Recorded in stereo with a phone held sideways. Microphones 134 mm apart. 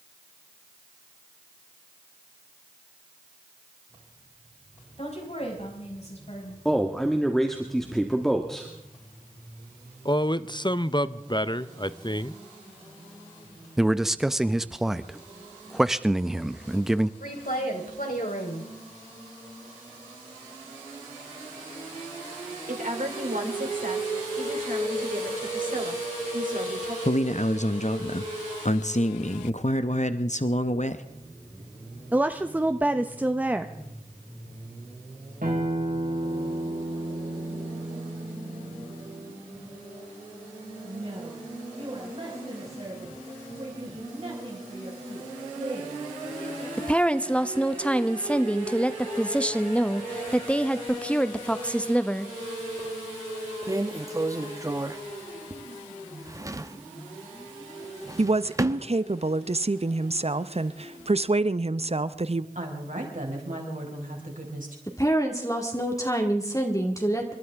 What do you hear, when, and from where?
5.0 s a woman speaking: 50° left (ahead or behind), 5.5 m
6.7 s a man speaking: centre (ahead or behind), 1.3 m
10.1 s a man speaking: 30° left (ahead or behind), 0.6 m
13.8 s a man speaking: 5° right (ahead or behind), 0.6 m
17.2 s a woman speaking: 75° left (ahead or behind), 4 m
22.7 s a woman speaking: 65° right (ahead or behind), 3 m
27.1 s a man speaking: 55° left (ahead or behind), 0.7 m
32.1 s a woman speaking: 10° right (ahead or behind), 0.6 m
35.4 s a guitar: 75° right (ahead or behind), 4.5 m
40.8 s a woman speaking: 40° right (ahead or behind), 5.5 m
46.8 s a woman speaking: 10° left (ahead or behind), 0.8 m
53.7 s a drawer: 20° right (ahead or behind), 0.8 m
58.2 s a woman speaking: 45° right (ahead or behind), 0.7 m
62.5 s a woman speaking: 70° right (ahead or behind), 5 m
64.9 s a woman speaking: 20° left (ahead or behind), 1.9 m